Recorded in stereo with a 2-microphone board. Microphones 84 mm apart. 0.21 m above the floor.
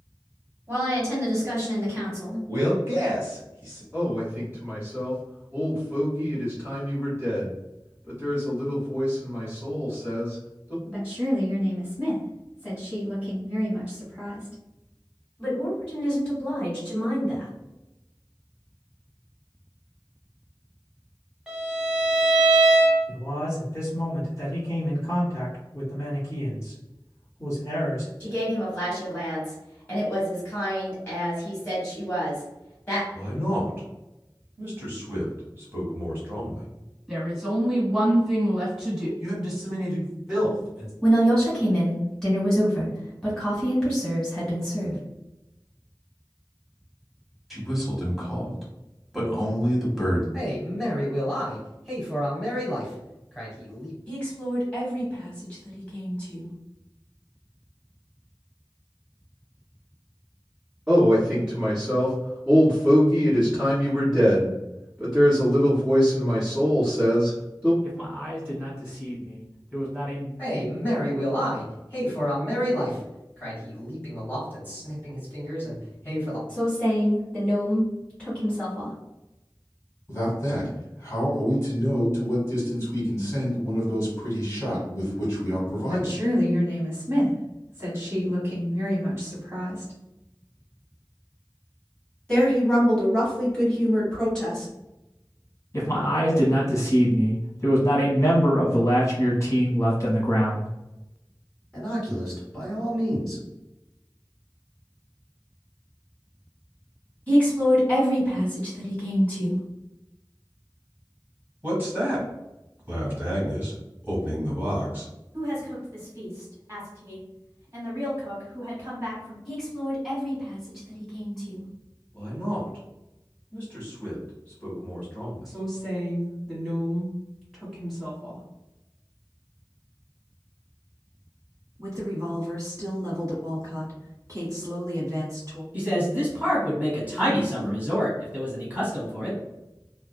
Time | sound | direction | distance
0.7 | a woman speaking | 30° right (ahead or behind) | 1.8 m
2.5 | a man speaking | 25° right (ahead or behind) | 1.3 m
3.9 | a man speaking | 20° right (ahead or behind) | 1.5 m
10.9 | a woman speaking | 10° right (ahead or behind) | 1.3 m
15.4 | a woman speaking | 10° left (ahead or behind) | 1.8 m
21.5 | a violin | 10° right (ahead or behind) | 0.9 m
23.1 | a man speaking | 25° left (ahead or behind) | 1.7 m
28.2 | a woman speaking | 20° left (ahead or behind) | 1.0 m
33.1 | a man speaking | 25° right (ahead or behind) | 1.2 m
37.1 | a woman speaking | 10° right (ahead or behind) | 2.0 m
39.2 | a man speaking | 5° right (ahead or behind) | 1.7 m
41.0 | a woman speaking | 10° left (ahead or behind) | 1.4 m
47.5 | a man speaking | centre (ahead or behind) | 1.0 m
50.3 | a man speaking | 5° right (ahead or behind) | 1.1 m
54.1 | a woman speaking | 15° left (ahead or behind) | 1.0 m
60.9 | a man speaking | 10° right (ahead or behind) | 1.3 m
67.8 | a man speaking | 15° right (ahead or behind) | 1.3 m
70.4 | a man speaking | 25° left (ahead or behind) | 1.8 m
76.5 | a woman speaking | 15° left (ahead or behind) | 1.3 m
80.1 | a man speaking | 35° left (ahead or behind) | 1.5 m
85.8 | a woman speaking | 30° right (ahead or behind) | 1.2 m
92.3 | a woman speaking | 10° left (ahead or behind) | 1.1 m
95.7 | a man speaking | 40° left (ahead or behind) | 1.2 m
101.7 | a man speaking | 5° right (ahead or behind) | 1.8 m
107.3 | a woman speaking | 20° left (ahead or behind) | 1.7 m
111.6 | a man speaking | 20° right (ahead or behind) | 1.1 m
115.3 | a woman speaking | 25° right (ahead or behind) | 1.1 m
119.5 | a woman speaking | centre (ahead or behind) | 2.0 m
122.1 | a man speaking | 20° left (ahead or behind) | 1.4 m
125.5 | a woman speaking | centre (ahead or behind) | 1.5 m
131.8 | a woman speaking | 45° right (ahead or behind) | 1.3 m
135.7 | a man speaking | 15° right (ahead or behind) | 1.2 m